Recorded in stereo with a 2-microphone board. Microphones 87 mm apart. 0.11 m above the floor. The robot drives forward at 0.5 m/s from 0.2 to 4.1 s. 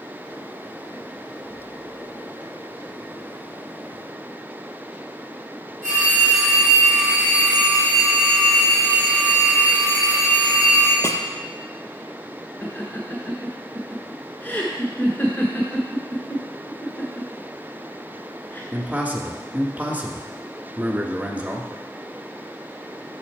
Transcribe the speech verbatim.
Impossible, impossible, murmured Lorenzo.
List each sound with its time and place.
5.8 s a phone ringing: 30° right (ahead or behind), 3 m
11.0 s a snare drum: 35° left (ahead or behind), 0.7 m
12.6 s laughter: 20° left (ahead or behind), 1.2 m
18.7 s a man speaking: 20° right (ahead or behind), 1.1 m